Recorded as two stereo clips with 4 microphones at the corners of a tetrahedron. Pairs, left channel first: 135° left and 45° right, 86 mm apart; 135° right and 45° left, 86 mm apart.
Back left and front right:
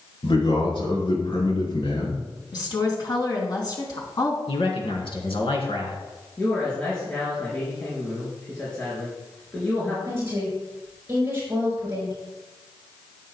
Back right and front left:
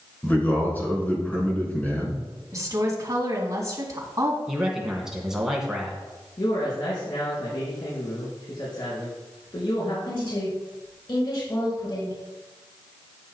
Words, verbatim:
The gods of the primitive man? Restores color and luster to all. He recognized it as a life raft. "You are as nice now as my baby kangaroo," she said sadly, "but you will have..." twenty-two. English boiled pudding.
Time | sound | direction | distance
0.2 | a man speaking | 155° left | 4 m
2.5 | a woman speaking | 95° left | 3.5 m
4.5 | a man speaking | 130° left | 3 m
6.4 | a man speaking | 145° right | 5 m
10.1 | a woman speaking | 110° right | 4.5 m